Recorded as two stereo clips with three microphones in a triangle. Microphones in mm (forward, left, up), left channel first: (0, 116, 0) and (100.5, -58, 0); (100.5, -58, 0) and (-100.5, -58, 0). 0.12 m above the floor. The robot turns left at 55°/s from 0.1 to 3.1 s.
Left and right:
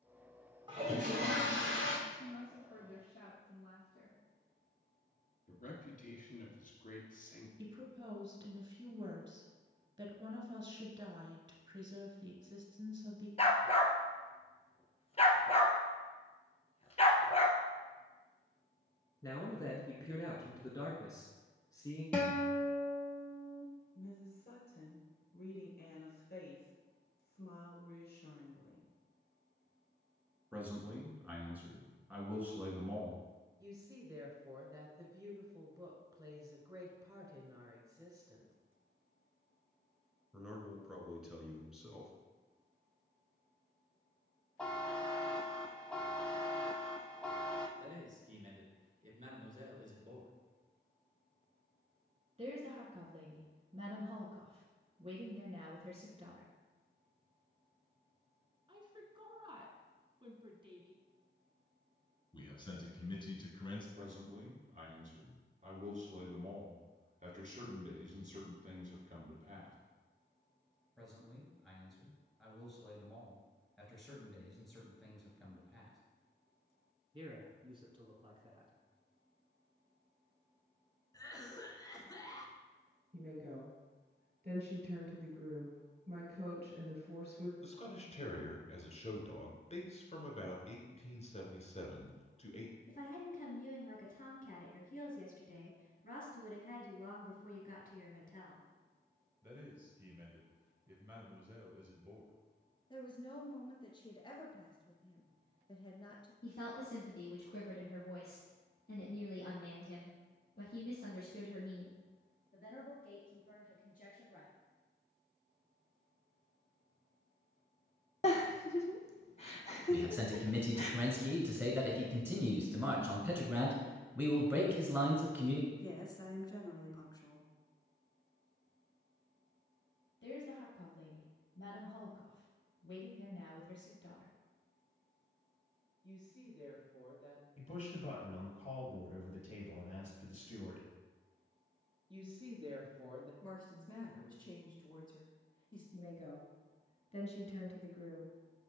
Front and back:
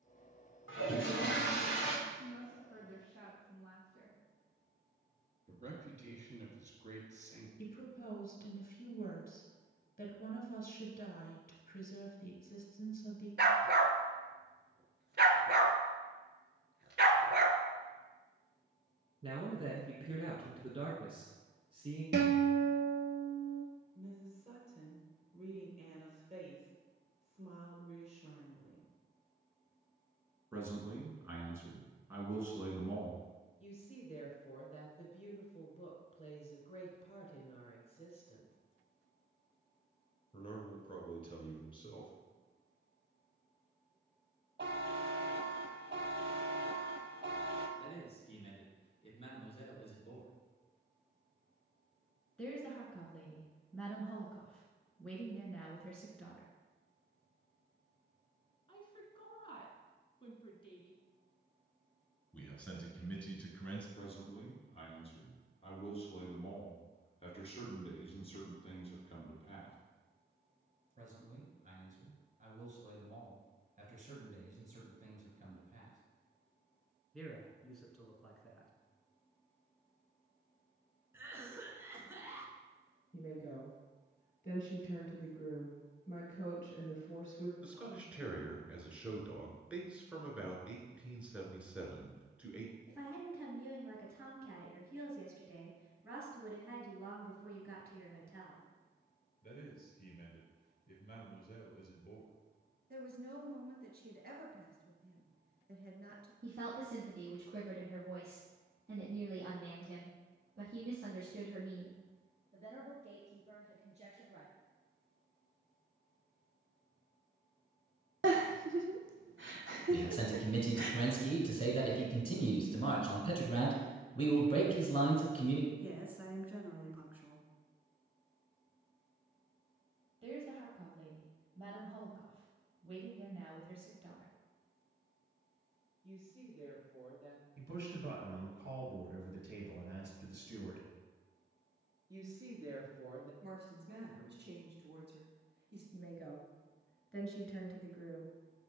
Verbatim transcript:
He must have heard their shouts and laughter. The reputation of this great saint. He proposed in a few words that one of us should die to preserve the existence of the Now and then he peered out into the darkness, seeing Missus Sutton, reading Anna's face, smiled reassuringly. Presently, I answered, I will slay them all. You see, therefore, that the beautiful book plays a great part in our existence. Bernard will probably tell you himself. That is, scheme ended, if Mademoiselle is aboard. There is the Harkov lady, Madame Holikov, waiting there now with her sick daughter. I forgot, whimpered Davy. We have sent a committee to commence. Presently, I answered, I will slay them all, after certain days and certain things have come to pass. Presently, I answered, I will slay them all, after certain days and certain things have come to pass. Vera used it to look like that. You may go. Then she turned to the groom. My coach and the four Swiss... The Scottish Terrier, as a show dog, dates from about eighteen seventy-seven to eight... If I hadn't come mewing like a tomcat at your heels yesterday, Rasta would have had you long before you got to your hotel. That is, scheme ended, if Mademoiselle is aboard. There was no moment that she had ever passed with him that had not... He felt the sympathy which quivered in her voice, and it nearly unmanned him. But he misunderstood her meaning. The venerable gatekeeper had conjectured right. We have sent a committee to Kerensky to say that if he continues to march on Petrograd, we will break his lines of communication. Yes, I am generally punctual. There is the Harkov lady, Madame Holikov, waiting there now with her sick daughter. You see, therefore, that... He pushed a button on the call board over the table and asked for the steward. You see, therefore, that... Marston's manner was changed towards her. You may go. Then she turned to the groom.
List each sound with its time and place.
0.7 s a toilet flushing: 10° left, 1.5 m; by 2.0 s 60° right, 1.5 m
2.1 s a woman speaking: 150° right, 3 m; by 4.2 s 150° left, 3 m
5.5 s a man speaking: 145° left, 1.8 m
7.6 s a woman speaking: straight ahead, 1.5 m
13.4 s a dog barking: 170° left, 0.7 m
19.2 s a man speaking: 170° left, 1.1 m
22.1 s a guitar: 160° right, 1.4 m
23.9 s a woman speaking: 130° left, 3 m
30.5 s a man speaking: 130° right, 1.7 m
33.6 s a woman speaking: 5° right, 1.6 m
40.3 s a man speaking: 25° left, 1.4 m
44.6 s a buzzer: 155° right, 0.8 m
47.8 s a man speaking: 40° right, 1.9 m
52.4 s a woman speaking: 80° right, 1.7 m
58.7 s a woman speaking: 25° right, 1.2 m
62.3 s a man speaking: 75° left, 1.7 m
64.0 s a man speaking: 40° right, 1.9 m
71.0 s a man speaking: 150° right, 2.5 m
77.1 s a man speaking: 85° right, 1.3 m
81.1 s a cough: 130° left, 1.0 m
83.1 s a woman speaking: 40° right, 2.5 m
87.6 s a man speaking: 100° left, 1.5 m
92.9 s a woman speaking: 105° left, 2 m
99.4 s a man speaking: 5° right, 1.4 m
102.9 s a woman speaking: straight behind, 1.6 m
106.4 s a woman speaking: 150° left, 2.5 m
112.5 s a woman speaking: 140° left, 1.6 m
118.2 s a giggle: 175° left, 1.1 m
119.9 s a man speaking: 10° left, 1.6 m
125.7 s a woman speaking: 115° left, 1.1 m
130.2 s a woman speaking: 120° left, 2.5 m
136.0 s a woman speaking: 125° left, 3 m
137.6 s a man speaking: 170° left, 3 m
142.1 s a woman speaking: 115° right, 1.7 m
143.4 s a woman speaking: 175° right, 1.9 m
145.9 s a woman speaking: 85° left, 1.6 m